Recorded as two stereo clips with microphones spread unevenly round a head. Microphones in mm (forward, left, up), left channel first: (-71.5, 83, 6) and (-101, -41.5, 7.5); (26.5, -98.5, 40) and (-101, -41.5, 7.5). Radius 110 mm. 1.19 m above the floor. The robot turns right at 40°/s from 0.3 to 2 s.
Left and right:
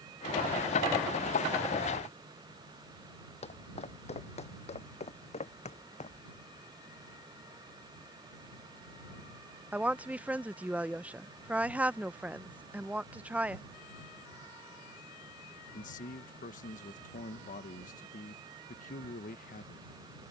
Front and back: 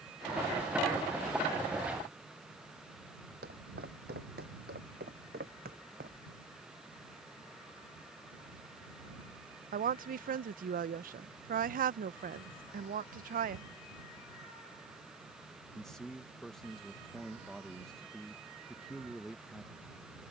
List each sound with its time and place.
3.4 s footsteps: 105° left
9.7 s a woman speaking: 175° left
15.7 s a man speaking: 70° left